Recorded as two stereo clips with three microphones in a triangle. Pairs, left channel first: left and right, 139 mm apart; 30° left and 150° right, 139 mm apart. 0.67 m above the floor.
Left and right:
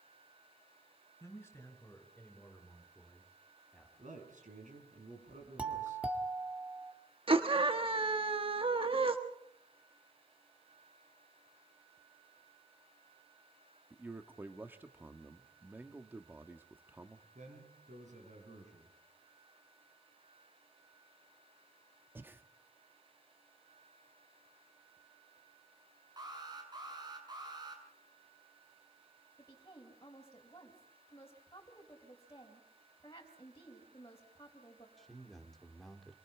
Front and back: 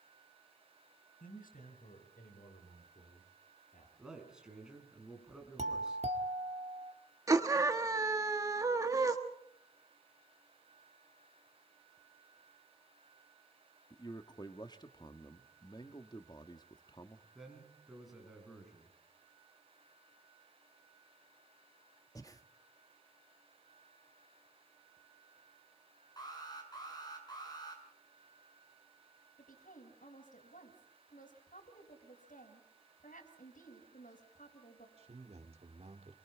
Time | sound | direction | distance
1.2 | a man speaking | 20° left | 6.5 m
4.0 | a man speaking | 65° right | 6.5 m
5.6 | a doorbell | 170° right | 1.9 m
7.3 | a scream | 100° right | 1.2 m
13.9 | a man speaking | 20° right | 1.1 m
17.4 | a man speaking | 60° right | 5.5 m
22.1 | breathing | 20° right | 1.1 m
26.2 | an alarm | 30° right | 7 m
29.4 | a woman speaking | 25° left | 4 m
35.0 | a man speaking | straight behind | 2 m